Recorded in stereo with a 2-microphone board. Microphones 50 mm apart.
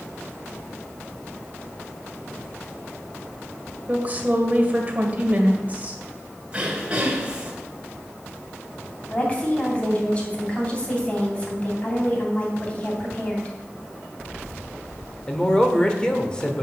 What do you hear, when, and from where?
3.9 s a woman speaking: 30° right (ahead or behind), 1.8 m
6.5 s throat clearing: 25° right (ahead or behind), 2.5 m
9.1 s a woman speaking: 30° left (ahead or behind), 3 m
15.3 s a man speaking: 20° left (ahead or behind), 1.3 m